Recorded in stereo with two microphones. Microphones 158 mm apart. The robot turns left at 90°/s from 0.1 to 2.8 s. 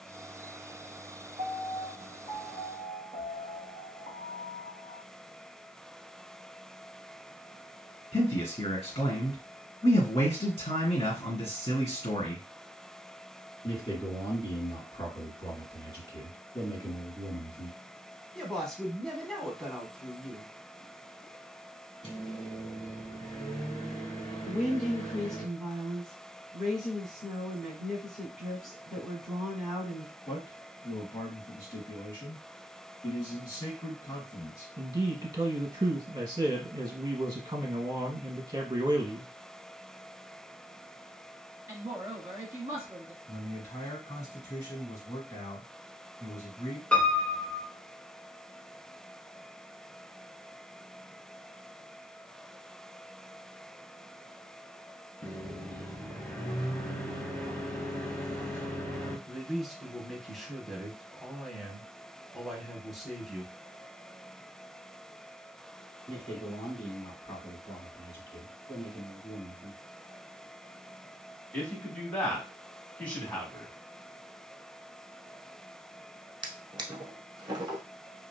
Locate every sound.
1.4 s a piano: 140° right, 0.9 m; by 5.0 s 90° left, 0.9 m
8.1 s a man speaking: 35° left (ahead or behind), 2 m
13.6 s a man speaking: 35° left (ahead or behind), 2 m
18.4 s a woman speaking: 5° left (ahead or behind), 1.2 m
22.0 s a microwave: 40° left (ahead or behind), 1.4 m
24.4 s a woman speaking: 5° left (ahead or behind), 1.6 m
30.3 s a man speaking: 20° left (ahead or behind), 1.2 m
34.8 s a man speaking: 30° right (ahead or behind), 1.2 m
41.7 s a woman speaking: 30° right (ahead or behind), 1.2 m
43.3 s a man speaking: 20° left (ahead or behind), 1.5 m
46.9 s a piano: 5° left (ahead or behind), 1.3 m
55.2 s a microwave: 15° left (ahead or behind), 0.8 m
59.3 s a man speaking: centre (ahead or behind), 1.1 m
66.1 s a man speaking: 30° left (ahead or behind), 1.8 m
71.5 s a man speaking: 10° left (ahead or behind), 1.6 m
76.4 s a drawer: 30° right (ahead or behind), 0.7 m